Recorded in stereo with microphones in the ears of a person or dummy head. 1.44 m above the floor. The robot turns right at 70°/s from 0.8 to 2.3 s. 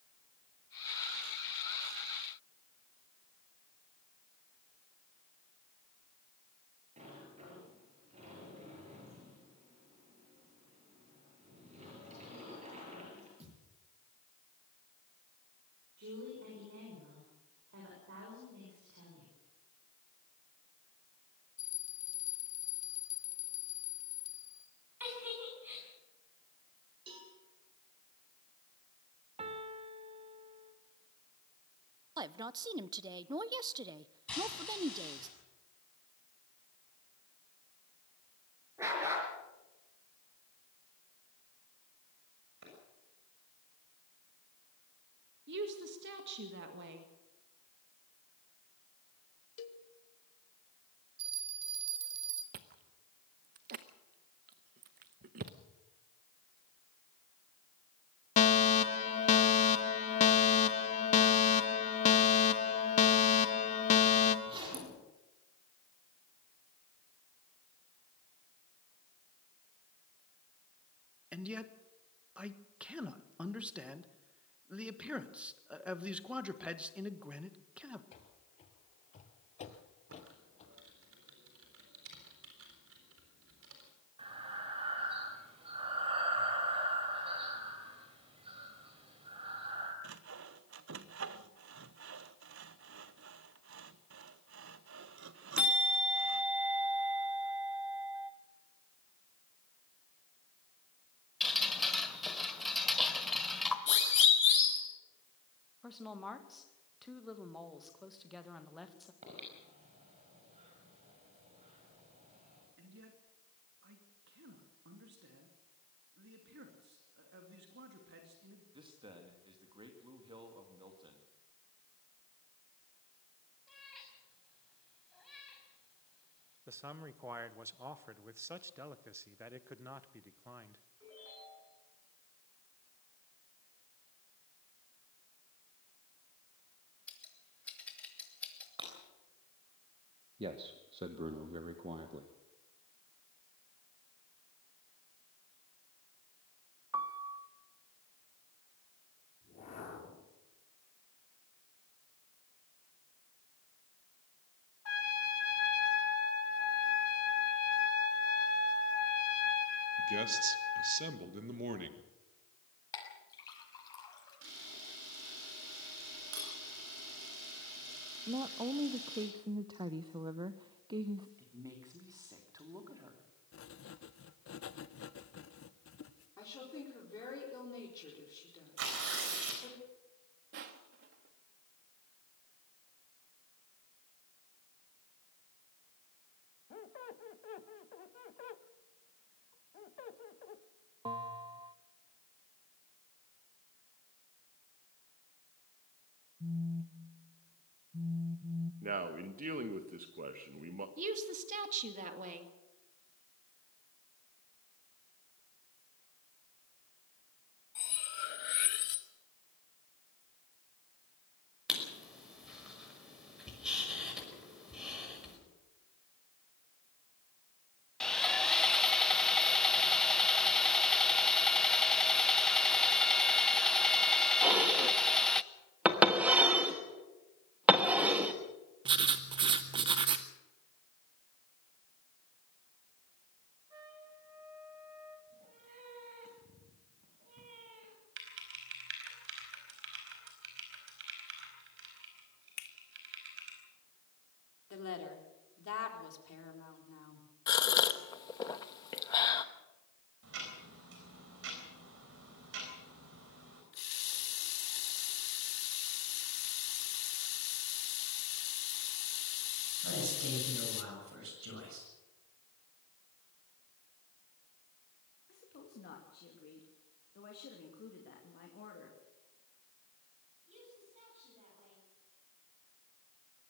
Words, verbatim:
I have not seen him today, nor yesterday, nor for many days. Use the statue that way. And yet, I cannot understand the appearance of these quadrupeds in a granite cavern. Personal marks, two little moles close together on the left side. And yet, I cannot understand the appearance of these quadrupeds in a... This, then, is the Great Blue Hill of Milton. The sum required was offered with such delicacy that it could not be declined. Yes, said Bruno very quietly. The guests assembled in the morning. Not only the cakes and the tutties, however, gave him... It makes me sick to look at her. I shall think her very ill-natured if she does. Now, in dealing with this question, we must... Use the statue that way. The letter. That was paramount now. Let's take it a while first, Joyce. I suppose not, she agreed, though I should have included that in my order.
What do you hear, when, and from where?
7.0 s a sliding door: 35° right (ahead or behind), 6 m
13.4 s a thud: 35° right (ahead or behind), 10 m
16.0 s a woman speaking: 65° right (ahead or behind), 6.5 m
21.6 s a bell: 40° left (ahead or behind), 0.6 m
25.0 s a giggle: 10° right (ahead or behind), 7 m
27.1 s a cowbell: 30° right (ahead or behind), 8.5 m
29.4 s a piano: 30° right (ahead or behind), 1.3 m
32.2 s a woman speaking: 20° right (ahead or behind), 0.6 m
34.3 s frying: 5° left (ahead or behind), 7 m
38.8 s a dog barking: 15° right (ahead or behind), 5 m
42.6 s a clap: 65° right (ahead or behind), 7 m
45.5 s a woman speaking: 60° right (ahead or behind), 1.6 m
49.6 s a cowbell: 80° left, 1.4 m
51.2 s a bell: 50° right (ahead or behind), 1.7 m
52.5 s chewing: 45° right (ahead or behind), 0.7 m
58.4 s a fire alarm: 40° left (ahead or behind), 1.7 m
64.5 s a zipper: 25° right (ahead or behind), 4.5 m
71.3 s a man speaking: 10° right (ahead or behind), 1.3 m
78.1 s running footsteps: 35° left (ahead or behind), 1.9 m
80.1 s typing on a keyboard: 75° right (ahead or behind), 4 m
84.2 s breathing: 30° right (ahead or behind), 2.0 m
90.0 s sawing: 70° right (ahead or behind), 0.7 m
95.6 s a bell: 5° right (ahead or behind), 1.9 m
101.4 s dripping: centre (ahead or behind), 1.8 m
103.9 s a siren: 35° left (ahead or behind), 7.5 m
105.8 s a woman speaking: centre (ahead or behind), 2 m
109.2 s breathing: 35° right (ahead or behind), 5 m
112.8 s a man speaking: 60° right (ahead or behind), 2.5 m
118.7 s a man speaking: 25° right (ahead or behind), 2.5 m
123.7 s a cat meowing: centre (ahead or behind), 5 m
126.7 s a man speaking: 15° right (ahead or behind), 0.9 m
131.0 s a ringtone: 15° right (ahead or behind), 9 m
137.1 s scissors: 10° left (ahead or behind), 2.5 m
138.8 s breaking glass: 25° right (ahead or behind), 3 m
140.4 s a man speaking: 30° right (ahead or behind), 1.2 m
146.9 s a piano: 15° right (ahead or behind), 0.6 m
149.4 s a whoosh: 40° left (ahead or behind), 8 m
154.8 s a trumpet: 85° left, 4 m
160.0 s a man speaking: 45° right (ahead or behind), 1.5 m
162.9 s a clink: 20° left (ahead or behind), 5.5 m
164.4 s a camera shutter: 85° right, 8 m
168.3 s a woman speaking: 25° right (ahead or behind), 0.6 m
171.4 s a woman speaking: 15° right (ahead or behind), 3 m
173.5 s writing: 65° left (ahead or behind), 1.0 m
176.4 s a woman speaking: 20° left (ahead or behind), 4.5 m
178.8 s tearing paper: 70° right (ahead or behind), 3.5 m
180.5 s crushing: 50° right (ahead or behind), 1.0 m
186.7 s a squeak: 40° left (ahead or behind), 0.8 m
191.1 s a bell: 20° right (ahead or behind), 0.7 m
196.4 s a phone buzzing: 10° right (ahead or behind), 0.9 m
198.8 s a man speaking: 40° right (ahead or behind), 1.4 m
201.0 s a woman speaking: 40° right (ahead or behind), 2.0 m
207.8 s cutlery clinking: 45° left (ahead or behind), 0.8 m
211.7 s writing: 5° right (ahead or behind), 5.5 m
218.0 s sawing: 5° left (ahead or behind), 0.6 m
224.4 s dishes clattering: 10° right (ahead or behind), 1.2 m
228.8 s writing: 25° right (ahead or behind), 0.6 m
233.7 s a trumpet: 20° right (ahead or behind), 8.5 m
235.3 s a cat meowing: 40° right (ahead or behind), 2.5 m
238.2 s typing on a keyboard: 70° right (ahead or behind), 4.5 m
242.6 s a finger snap: 50° left (ahead or behind), 1.1 m
244.7 s a woman speaking: 85° left, 3.5 m
247.5 s a gasp: 20° left (ahead or behind), 0.9 m
250.2 s ticking: 70° right (ahead or behind), 3.5 m
253.7 s a running tap: 70° left (ahead or behind), 2 m
259.8 s a man speaking: 75° right (ahead or behind), 7.5 m
265.3 s a woman speaking: 50° left (ahead or behind), 2.5 m
270.5 s a woman speaking: 35° right (ahead or behind), 8 m